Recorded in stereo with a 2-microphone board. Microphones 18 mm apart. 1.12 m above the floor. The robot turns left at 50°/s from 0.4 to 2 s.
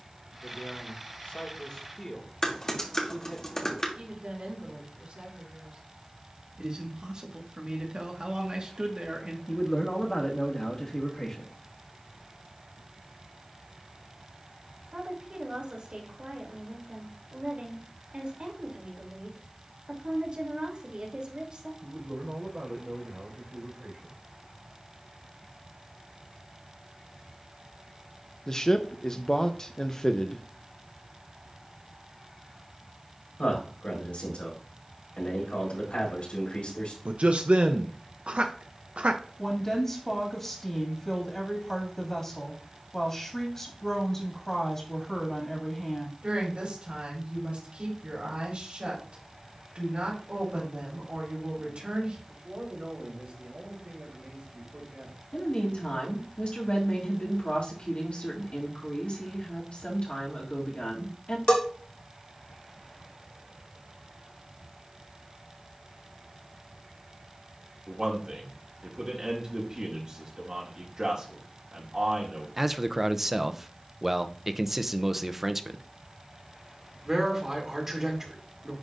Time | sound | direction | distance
0.4 | a man speaking | 110° left | 1.7 m
2.4 | typing on a keyboard | 30° left (ahead or behind) | 1.4 m
4.0 | a woman speaking | 80° right | 2.5 m
6.6 | a man speaking | 45° right (ahead or behind) | 1.4 m
9.5 | a man speaking | 35° left (ahead or behind) | 1.2 m
14.9 | a woman speaking | 60° right (ahead or behind) | 3 m
21.8 | a man speaking | 60° right (ahead or behind) | 4 m
28.5 | a man speaking | 30° left (ahead or behind) | 0.5 m
33.4 | a man speaking | 80° left | 4 m
37.0 | a man speaking | 80° right | 0.5 m
39.4 | a woman speaking | 20° left (ahead or behind) | 2 m
46.2 | a woman speaking | 70° right (ahead or behind) | 3 m
52.3 | a man speaking | 60° right (ahead or behind) | 3 m
55.3 | a woman speaking | 60° left (ahead or behind) | 2.5 m
61.5 | a bell | 60° left (ahead or behind) | 2.5 m
67.9 | a man speaking | 40° right (ahead or behind) | 2 m
72.6 | a man speaking | 15° right (ahead or behind) | 0.5 m
77.0 | a man speaking | 25° right (ahead or behind) | 2 m